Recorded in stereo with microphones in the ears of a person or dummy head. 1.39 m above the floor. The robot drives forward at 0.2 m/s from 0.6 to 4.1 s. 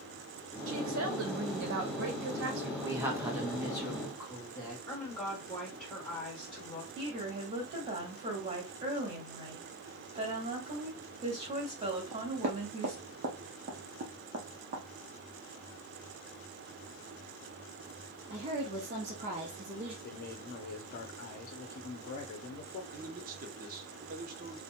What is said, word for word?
Jane Selden reading about great catastrophe. We have had a miserable cold day. Ermengarde wiped her eyes to look. Peter had looked about him for a wife early in the night, but unluckily his choice fell upon a woman whose I heard with some surprise his illusion. It made Maria's dark eyes look even brighter than before. In the midst of this, Featherstone's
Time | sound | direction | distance
0.7 | a woman speaking | 80° right | 0.9 m
2.8 | a man speaking | 15° right (ahead or behind) | 0.5 m
4.9 | a woman speaking | 10° left (ahead or behind) | 1.4 m
7.0 | a woman speaking | 30° right (ahead or behind) | 1.6 m
12.1 | knocking | 50° right (ahead or behind) | 0.8 m
18.3 | a woman speaking | 30° right (ahead or behind) | 0.7 m
20.0 | a man speaking | 55° left (ahead or behind) | 0.6 m
22.9 | a man speaking | 50° right (ahead or behind) | 0.5 m